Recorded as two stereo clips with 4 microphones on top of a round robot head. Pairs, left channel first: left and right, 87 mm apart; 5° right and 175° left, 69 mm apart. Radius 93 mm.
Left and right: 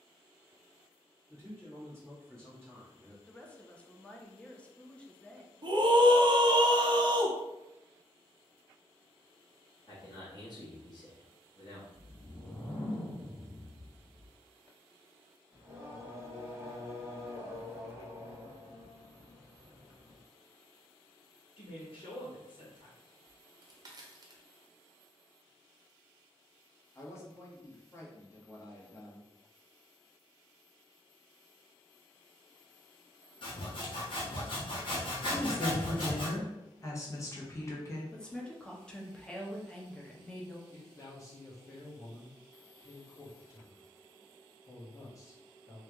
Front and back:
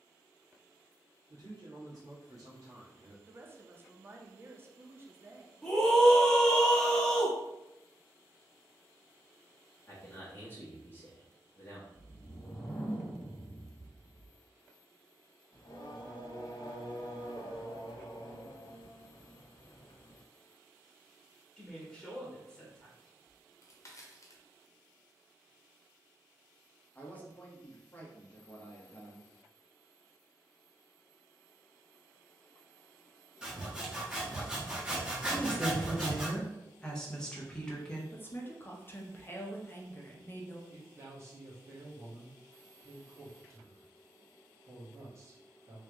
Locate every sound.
1.3 s a man speaking: 170° left, 1.5 m
3.3 s a woman speaking: 155° left, 0.9 m
5.6 s a scream: 85° right, 1.0 m
9.9 s a man speaking: 50° left, 1.2 m
11.9 s a whoosh: 40° left, 1.0 m
15.5 s singing: 25° right, 1.0 m
21.6 s a woman speaking: 75° left, 1.5 m
23.3 s a crack: 50° right, 0.9 m
26.9 s a man speaking: 50° left, 1.3 m
33.4 s sawing: 95° left, 1.6 m
35.3 s a woman speaking: 70° left, 1.1 m
38.1 s a woman speaking: 20° left, 1.0 m
40.7 s a man speaking: 135° left, 2.0 m